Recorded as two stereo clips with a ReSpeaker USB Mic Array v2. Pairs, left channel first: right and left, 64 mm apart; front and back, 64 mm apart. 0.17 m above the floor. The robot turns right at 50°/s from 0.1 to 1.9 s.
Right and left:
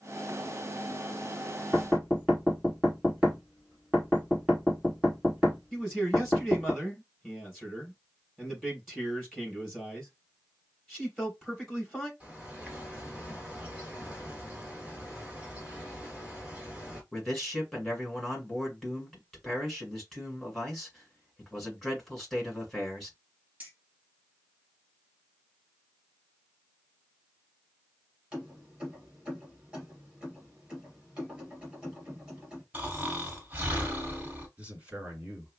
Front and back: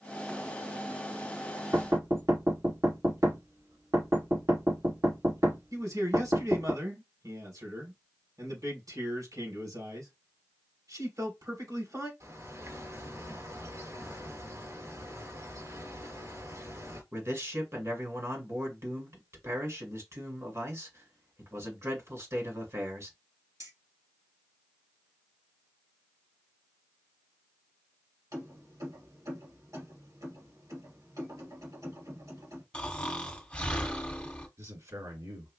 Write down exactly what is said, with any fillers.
"He was here yesterday, Mother," he answered her, and the big tears came to his eyes. "She felt perfectly fine." Were this ship and everyone on board doomed to perish in this tomb of ice? It was a dreadful state of affairs. "This isn't fair on you,"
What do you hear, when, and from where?
1.7 s knocking: 155° left, 1.9 m; by 6.7 s 165° left, 1.9 m
5.7 s a man speaking: straight behind, 3 m
12.2 s a bird: 165° left, 3 m
17.1 s a man speaking: 175° right, 1.9 m
23.6 s keys jangling: 160° left, 2.5 m
28.3 s keys jangling: 170° left, 2.5 m
32.7 s snoring: 55° left, 1.4 m
34.6 s a man speaking: 160° left, 3 m